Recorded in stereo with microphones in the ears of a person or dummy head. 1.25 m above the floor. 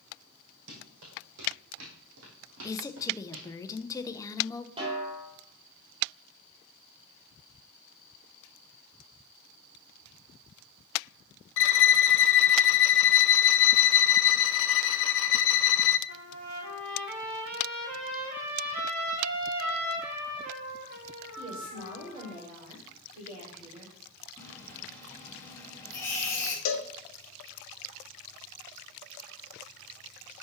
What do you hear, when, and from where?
0.7 s running footsteps: 65° right (ahead or behind), 3.5 m; by 3.5 s 60° right (ahead or behind), 3 m
2.6 s a woman speaking: 15° left (ahead or behind), 0.6 m
4.8 s a snare drum: 25° right (ahead or behind), 2 m
11.6 s a violin: 65° left (ahead or behind), 0.6 m
16.1 s a trumpet: 40° right (ahead or behind), 2.5 m
21.4 s a woman speaking: 30° right (ahead or behind), 3.5 m
24.4 s a running tap: 10° left (ahead or behind), 2.0 m
26.6 s a cowbell: 65° left (ahead or behind), 1.0 m